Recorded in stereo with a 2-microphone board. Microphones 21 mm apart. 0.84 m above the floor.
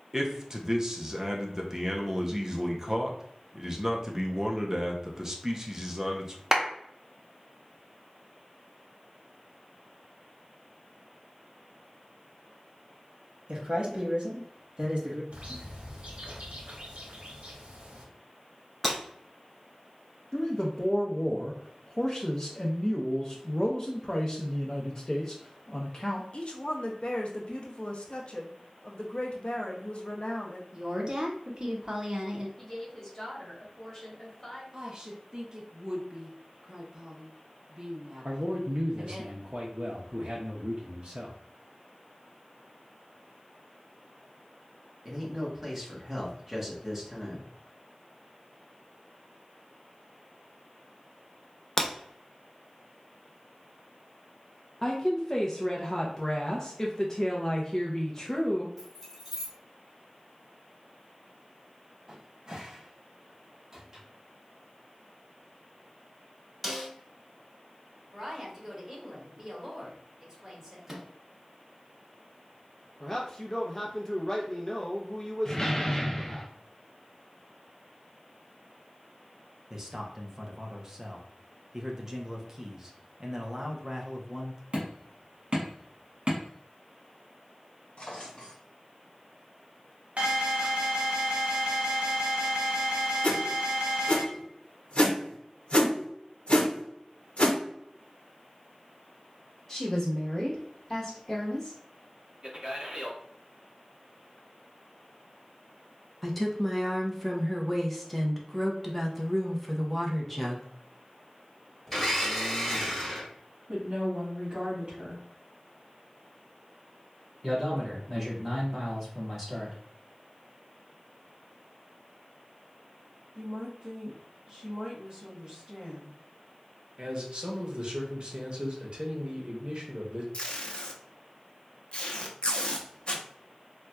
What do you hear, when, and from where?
0.1 s a man speaking: 15° right (ahead or behind), 0.6 m
6.5 s a clap: 15° right (ahead or behind), 0.9 m
13.5 s a man speaking: 55° right (ahead or behind), 0.9 m
15.3 s a bird: 75° right (ahead or behind), 0.7 m
18.8 s breaking glass: 5° left (ahead or behind), 1.9 m
20.3 s a man speaking: 30° left (ahead or behind), 0.5 m
26.3 s a woman speaking: 55° left (ahead or behind), 0.6 m
30.7 s a woman speaking: 35° right (ahead or behind), 0.8 m
32.6 s a woman speaking: 30° left (ahead or behind), 1.4 m
34.7 s a woman speaking: 30° right (ahead or behind), 0.6 m
38.2 s a man speaking: 45° right (ahead or behind), 0.6 m
45.0 s a man speaking: 5° right (ahead or behind), 1.0 m
51.8 s breaking glass: 10° left (ahead or behind), 0.5 m
54.8 s a woman speaking: 25° left (ahead or behind), 0.5 m
58.8 s keys jangling: 10° right (ahead or behind), 1.9 m
62.1 s a cupboard door: 25° right (ahead or behind), 0.7 m
66.6 s a snare drum: 5° right (ahead or behind), 0.9 m
68.1 s a woman speaking: 15° right (ahead or behind), 1.8 m
70.9 s a microwave: 20° right (ahead or behind), 0.6 m
73.0 s a man speaking: 25° left (ahead or behind), 0.6 m
75.5 s a door slam: 25° left (ahead or behind), 0.5 m
79.7 s a man speaking: 15° right (ahead or behind), 0.6 m
84.7 s hammering: 45° right (ahead or behind), 1.2 m
88.0 s a drawer: 55° left (ahead or behind), 1.3 m
90.2 s an alarm: 75° right (ahead or behind), 0.9 m
93.2 s a whoosh: 60° left (ahead or behind), 0.9 m
99.7 s a woman speaking: 15° left (ahead or behind), 1.0 m
102.4 s a man speaking: 40° right (ahead or behind), 1.4 m
106.2 s a woman speaking: 10° left (ahead or behind), 0.6 m
111.9 s a blender: 15° left (ahead or behind), 1.4 m
113.7 s a woman speaking: 35° right (ahead or behind), 1.5 m
117.4 s a man speaking: 5° right (ahead or behind), 1.9 m
123.3 s a woman speaking: 35° right (ahead or behind), 1.3 m
127.0 s a man speaking: 45° right (ahead or behind), 0.8 m
130.3 s tape being pulled: 50° left (ahead or behind), 0.6 m